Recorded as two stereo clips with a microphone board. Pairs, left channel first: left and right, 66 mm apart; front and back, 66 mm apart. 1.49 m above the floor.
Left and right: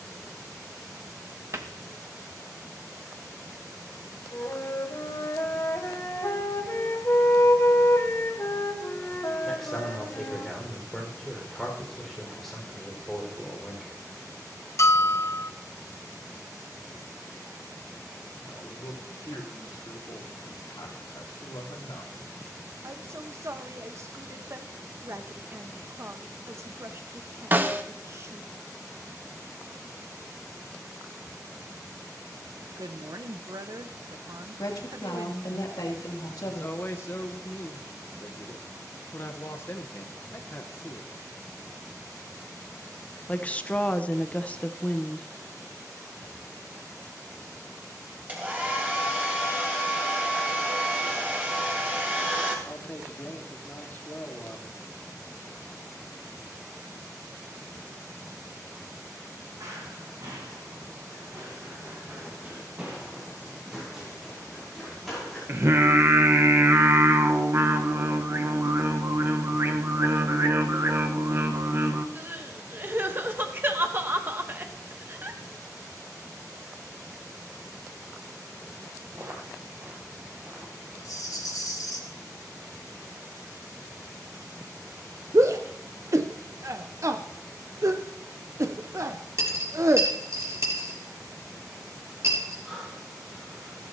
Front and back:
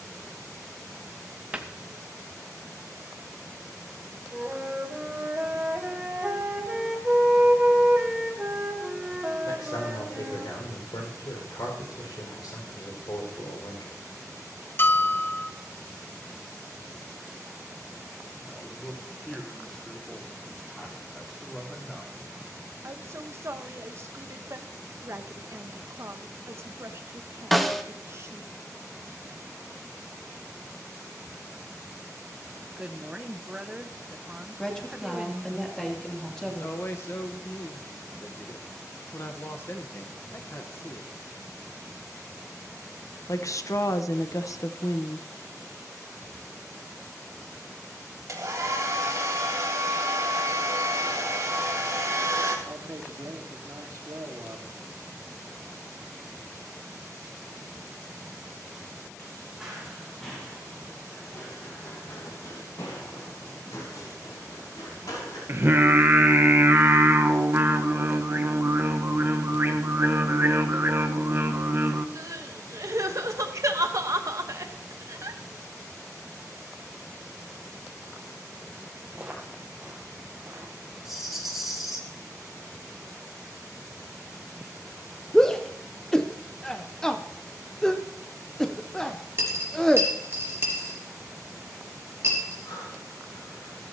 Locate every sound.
1.5 s a cupboard door: 115° right, 1.0 m
4.3 s a flute: 115° left, 1.8 m
9.5 s a man speaking: 5° left, 4.5 m
14.8 s a bell: 50° left, 0.7 m
18.4 s a man speaking: 75° left, 3 m
22.8 s a woman speaking: 135° right, 0.9 m
27.5 s a snare drum: 90° right, 0.8 m
32.8 s a woman speaking: 105° right, 0.8 m
34.6 s a woman speaking: 80° left, 2.5 m
36.4 s a woman speaking: 40° left, 1.0 m
43.3 s a woman speaking: 20° left, 0.8 m
48.3 s a hair dryer: 155° right, 3 m
52.6 s a man speaking: 145° left, 1.6 m
59.6 s running footsteps: 100° right, 3.5 m; by 65.4 s straight ahead, 6.5 m
65.5 s singing: 135° right, 0.9 m
72.2 s crying: 145° right, 0.9 m
79.2 s footsteps: 115° right, 2.5 m; by 80.7 s 140° right, 2.5 m
81.0 s a rattle: 95° left, 1.5 m
85.3 s a shout: 80° right, 0.5 m
89.4 s a dropped coin: 135° right, 4 m
92.6 s breathing: straight ahead, 9 m